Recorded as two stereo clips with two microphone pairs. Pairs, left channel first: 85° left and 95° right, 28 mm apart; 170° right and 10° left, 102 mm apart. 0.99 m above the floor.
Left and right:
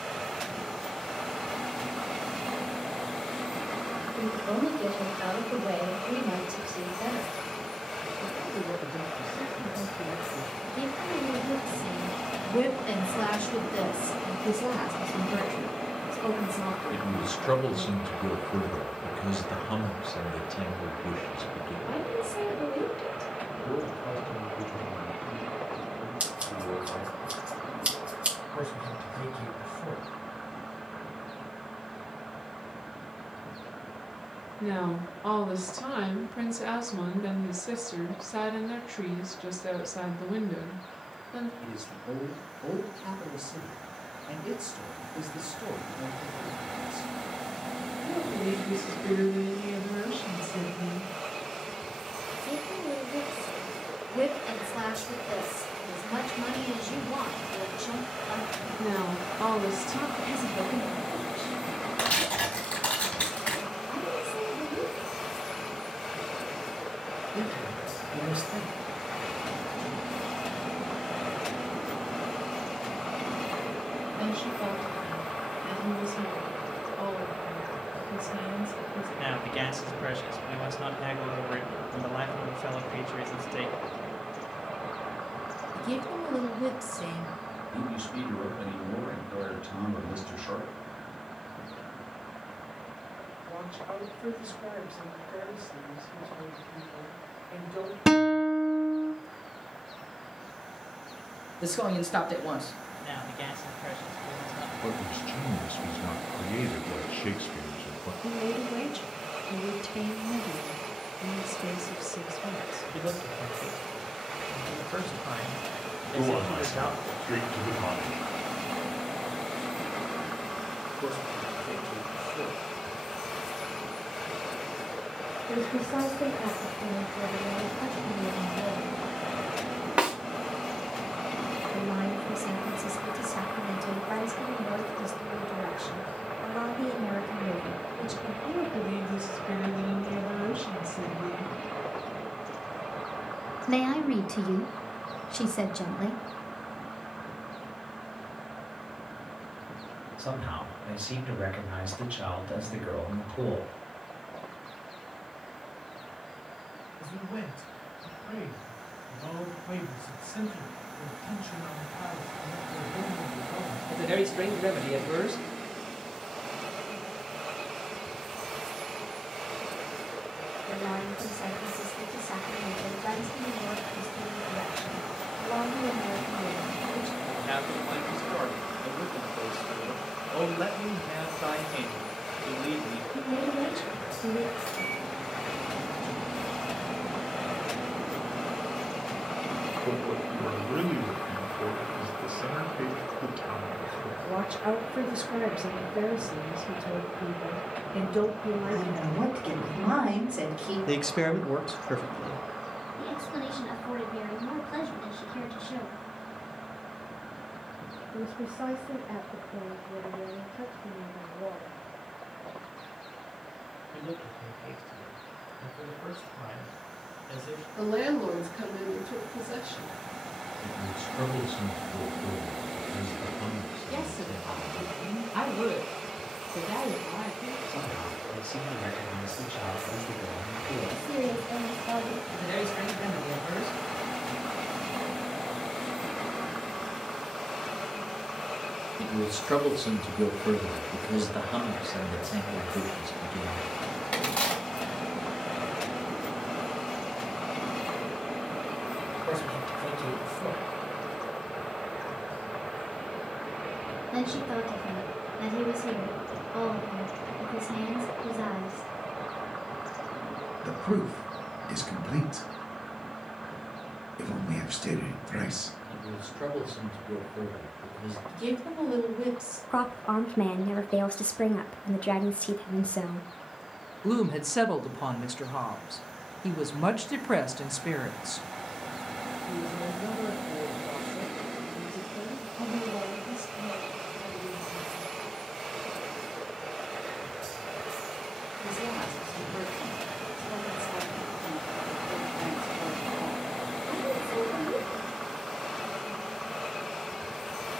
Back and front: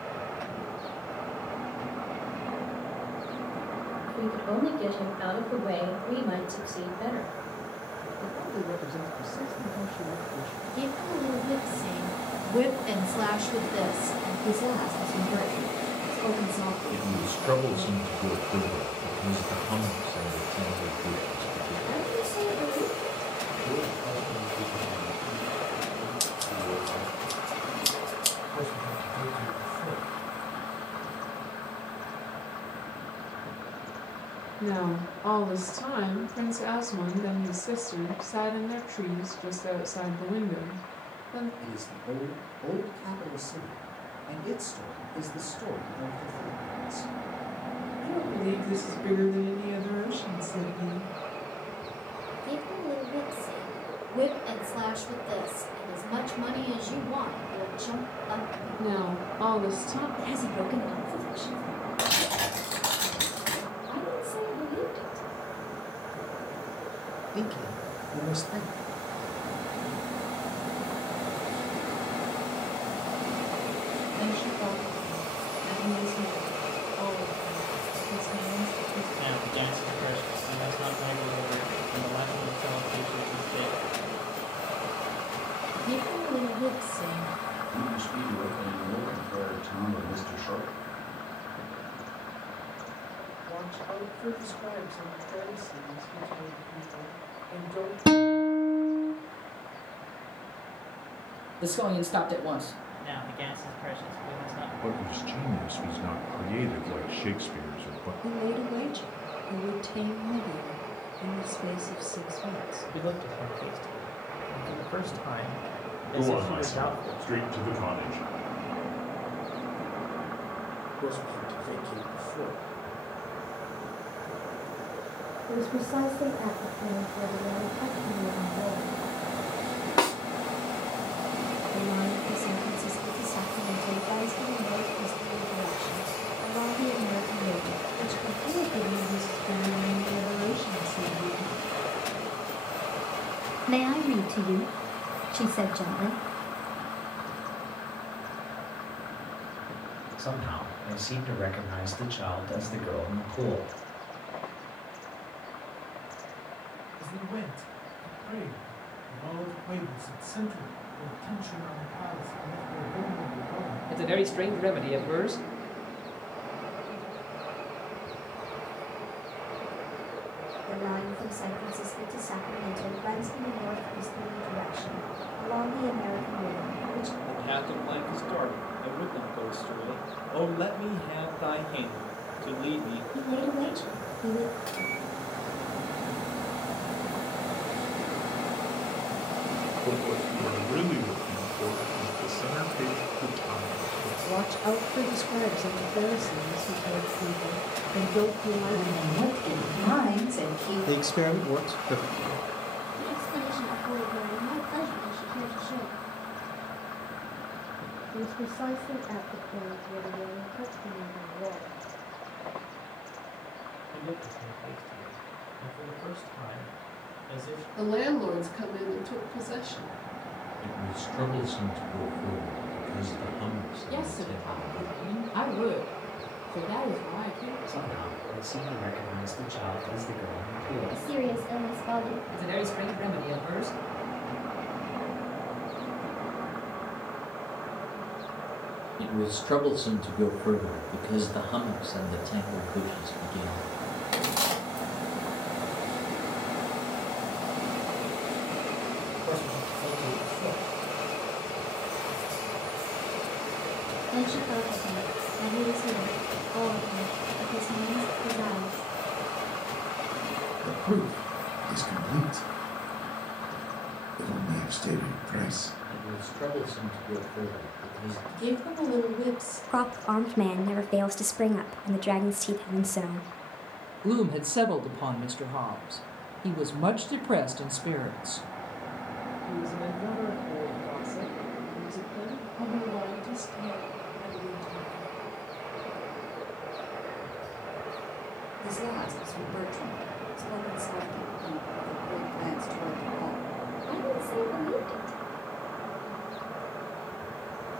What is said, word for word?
We could only get him out of the way, we might succeed better. If I were lip-sync, whip and slash with this, his last is from Gertrude. It's open softly. It was troublesome to go quiver because the humps and the tangled bushes begin. Why did you say it was good? Now, all this time, Prince Asmund and his sister sat in their trees just outside the window. Then it is the old, old capital city, and its story is the story of the Philippines. I don't believe this is bigger than any other ocean city. If you were lip-sync, whip and slash with this, as much money as you want for a chunk like that. Now, all this time has a broken language. Thinking, you must think. Then she thought, and he was here. Oh, his hands. Now the gas is precious, and must not haggle over it, and the life of a fellow patriot is stake. Give him a little whip sing. You must be to open a door and inquire Tom of Mister Sharp. Watch out for the scribes and the Pharisees, he told people, and don't... The scullion stopped at once. Now, the gas is precious, but it's not... But his genius was not creative like Shakespeare's or what... He made a wager. He retained Lydia in the space of six months. He looked at her face. And for the first time, as if he was out straight to the cottage. It was precisely at the point where the young husband was born. The line of the San Francisco to Sacramento lies in the northeasterly direction along the American River, which I feel believe this is better than any other ocean city. May I read to you? She said gently. Somehow, I seemed to recognize the child as the girl in the pool. We went to pray with all the waves that centered their attention on the palace and let their women be gone. It's a very strange remedy of hers. The line from San Francisco to Sacramento runs in the northeasterly direction along the American River, which after the life is dark, I looked at those school. Oh, let me have thy hand to lead me. He made a wager. He lived. But what you are really looking for is the center page of the Times. Watch out for the scribes and the Pharisees, he told people, and don't be like them. What in minds and keep... The experiment works perfectly. The explanation afforded Mary more pleasure than she cared to show. It was precisely at the point where the young touched me on the wall. I looked at her hastily, and for the first time, as if the landlords come in and took possession. It was troublesome to go forward because the hunters... Yes, sir. I would. But that is why I think. Somehow, I seem to recognize the child as the girl in the pool. A serious illness, Bobby. It's a very strange remedy of hers. It was troublesome to go further because the hummocks and the tangled bushes began. Then she felt at him, and he was here, all of him, with his hands, his eyes. The proof is complete. If only I've stated it thrice. It was troublesome to go further because it gave them a little whips. Prop armed man never fails to spring up, and the dragon's teeth have been sown. Gloom had settled upon Mister Hobbs. He was much depressed in spirits. He was in another old gossip. He was a friend of the largest man. His last was from Bertrand. It's one that's like the deep of the great man's toward the hall. I didn't say that.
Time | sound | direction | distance
4.1 | a woman speaking | 65° right | 1.8 m
8.2 | a man speaking | 105° left | 0.5 m
10.7 | a woman speaking | 90° left | 1.1 m
14.4 | a woman speaking | straight behind | 1.2 m
16.9 | a man speaking | 65° left | 0.8 m
21.9 | a woman speaking | 145° left | 2 m
23.6 | a man speaking | 115° left | 1.4 m
26.2 | scissors | 85° right | 1.6 m
28.5 | a man speaking | 110° right | 2.5 m
34.6 | a woman speaking | 160° right | 0.9 m
41.6 | a man speaking | 50° right | 1.5 m
48.0 | a woman speaking | 70° left | 2 m
52.4 | a woman speaking | 20° right | 1.5 m
58.8 | a woman speaking | 25° right | 0.7 m
60.2 | a woman speaking | 105° left | 1.0 m
62.0 | tearing paper | 80° left | 2.5 m
63.9 | a woman speaking | 35° right | 2 m
67.3 | a man speaking | 75° right | 0.9 m
74.2 | a woman speaking | 100° right | 2 m
79.2 | a man speaking | 5° left | 0.7 m
85.8 | a woman speaking | 5° right | 1.0 m
87.7 | a man speaking | 105° right | 2 m
93.4 | a woman speaking | 110° right | 2 m
98.1 | a guitar | 25° right | 0.5 m
101.6 | a man speaking | 20° left | 1.1 m
103.0 | a man speaking | 75° left | 0.8 m
104.8 | a man speaking | 80° left | 0.7 m
108.2 | a woman speaking | 25° right | 0.8 m
112.9 | a man speaking | 145° right | 0.6 m
116.2 | a man speaking | 65° left | 2 m
121.0 | a man speaking | 170° left | 1.4 m
125.5 | a woman speaking | 50° left | 1.0 m
130.0 | a snare drum | 130° right | 1.0 m
131.7 | a woman speaking | 170° right | 1.2 m
138.4 | a woman speaking | 125° right | 1.2 m
143.7 | a woman speaking | 80° left | 0.6 m
150.2 | a man speaking | 95° right | 1.9 m
157.0 | a man speaking | 75° left | 2.5 m
163.9 | a man speaking | 70° right | 0.7 m
170.7 | a woman speaking | 50° left | 1.8 m
177.3 | a man speaking | 175° right | 0.9 m
183.1 | a woman speaking | 160° left | 1.4 m
184.6 | a microwave | 110° left | 1.1 m
189.8 | a man speaking | 80° right | 0.9 m
194.2 | a woman speaking | 125° right | 0.7 m
198.7 | a woman speaking | 115° right | 1.9 m
200.9 | a man speaking | 150° left | 0.5 m
203.0 | a woman speaking | 145° left | 2.5 m
208.1 | a woman speaking | 75° right | 0.6 m
213.9 | a man speaking | 145° left | 2.5 m
217.8 | a woman speaking | 90° right | 2.0 m
220.6 | a man speaking | 100° left | 1.9 m
223.9 | a woman speaking | 145° right | 1.0 m
227.7 | a man speaking | 65° left | 2 m
230.9 | a woman speaking | 75° right | 0.8 m
232.3 | a man speaking | 75° left | 2.5 m
239.0 | a man speaking | straight behind | 1.2 m
244.1 | a crack | 55° left | 1.7 m
249.3 | a man speaking | 10° left | 1.5 m
254.1 | a woman speaking | 50° right | 1.0 m
260.6 | a man speaking | 30° right | 1.3 m
265.9 | a man speaking | 105° right | 1.9 m
268.3 | a woman speaking | 135° right | 1.5 m
269.7 | a woman speaking | 105° left | 0.6 m
274.0 | a woman speaking | 5° left | 0.6 m
279.5 | a woman speaking | 95° left | 0.6 m
282.6 | a woman speaking | 75° right | 1.6 m
288.6 | a woman speaking | 130° right | 1.4 m
293.9 | a woman speaking | 90° right | 1.4 m